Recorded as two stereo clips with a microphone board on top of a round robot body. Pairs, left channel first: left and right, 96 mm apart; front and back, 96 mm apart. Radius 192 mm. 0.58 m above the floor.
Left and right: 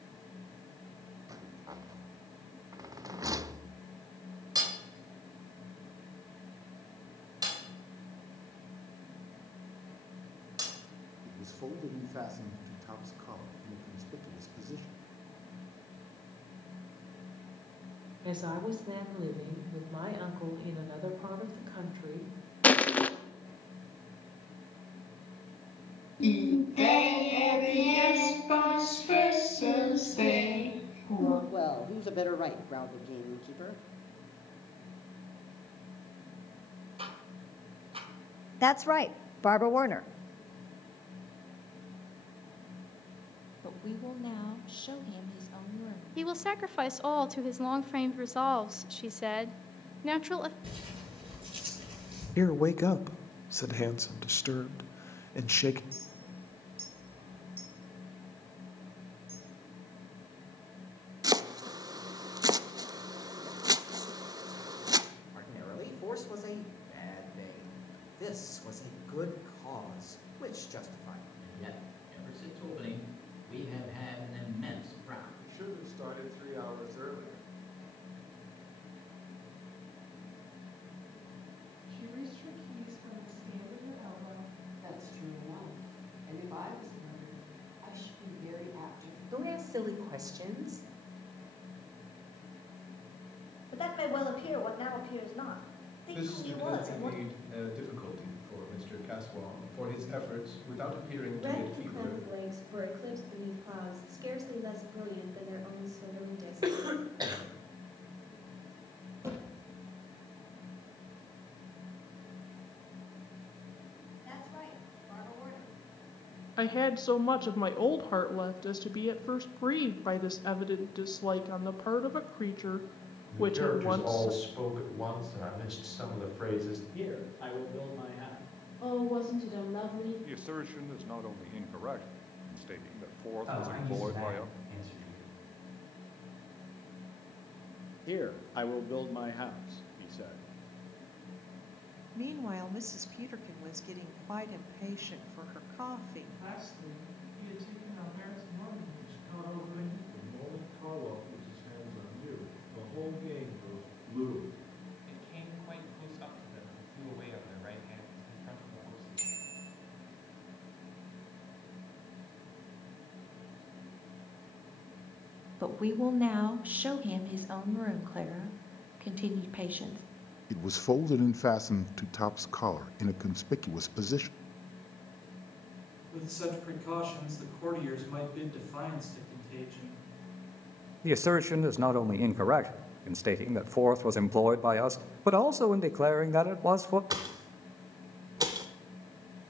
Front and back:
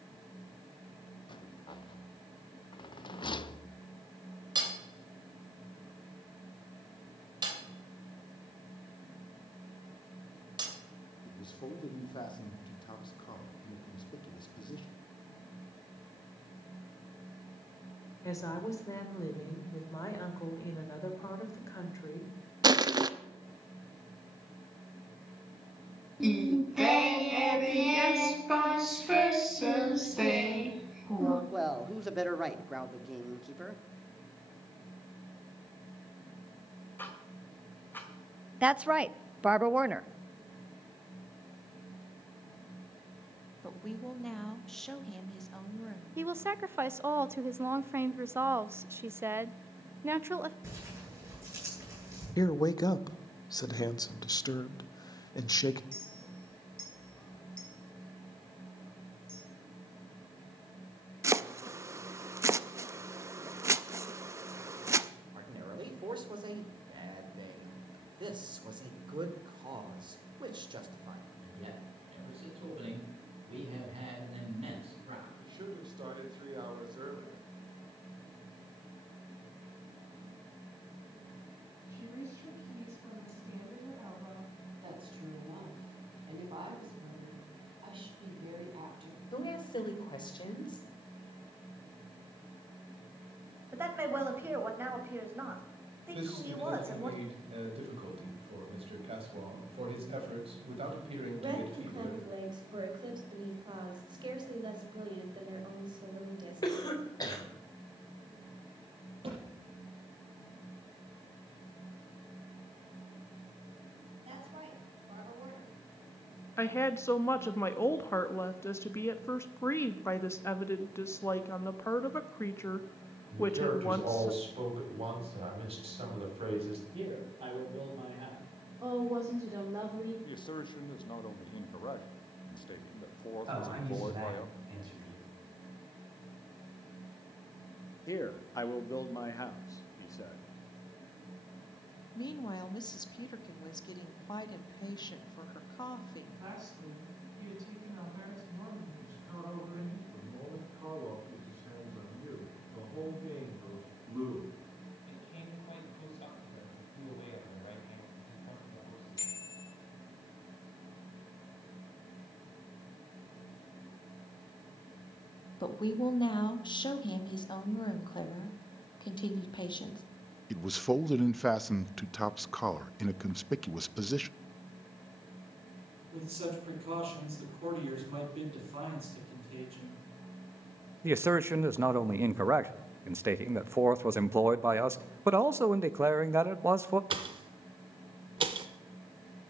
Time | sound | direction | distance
1.3 | a rattle | 35° right | 0.6 m
4.5 | hammering | 135° right | 3.5 m
11.2 | a man speaking | 35° right | 1.6 m
18.2 | a woman speaking | 55° right | 3 m
22.6 | crushing | 160° left | 0.9 m
26.2 | singing | 95° left | 1.4 m
31.5 | a man speaking | 90° left | 1.6 m
37.0 | ticking | 70° right | 1.8 m
38.6 | a woman speaking | 115° left | 0.6 m
43.6 | a woman speaking | 85° left | 1.8 m
46.2 | a woman speaking | 165° right | 0.8 m
50.6 | tearing paper | 120° right | 9 m
52.4 | a man speaking | 35° left | 1.0 m
55.9 | a clink | 80° right | 2.5 m
61.2 | chopping | 125° right | 0.7 m
65.3 | a man speaking | 145° left | 2.5 m
71.4 | a man speaking | 175° right | 7.5 m
75.4 | a man speaking | 140° right | 3.5 m
81.9 | a woman speaking | 110° right | 9.5 m
84.8 | a woman speaking | 145° right | 5.5 m
89.3 | a woman speaking | 40° right | 2.5 m
93.7 | a woman speaking | 115° left | 4 m
96.1 | a man speaking | 170° right | 5.5 m
101.4 | a woman speaking | 140° right | 4.5 m
106.6 | a cough | 45° right | 4 m
109.2 | a thud | 150° right | 6.5 m
114.2 | a woman speaking | 170° left | 7.5 m
116.6 | a woman speaking | 60° left | 1.2 m
123.3 | a man speaking | 175° right | 6 m
126.9 | a man speaking | 160° left | 6 m
128.8 | a woman speaking | 125° left | 3 m
130.2 | a man speaking | 15° right | 1.5 m
133.5 | a man speaking | 140° right | 6.5 m
138.1 | a man speaking | 50° left | 1.4 m
142.2 | a woman speaking | 35° right | 1.4 m
146.4 | a woman speaking | 125° right | 8.5 m
149.0 | a man speaking | 110° right | 9.5 m
155.1 | a man speaking | straight ahead | 3.5 m
159.2 | a bicycle bell | 55° right | 6 m
165.6 | a woman speaking | 20° right | 1.8 m
170.5 | a man speaking | 90° left | 0.6 m
176.1 | a man speaking | 175° left | 7.5 m
181.0 | a man speaking | 130° right | 0.8 m
187.1 | a pop | 145° right | 0.5 m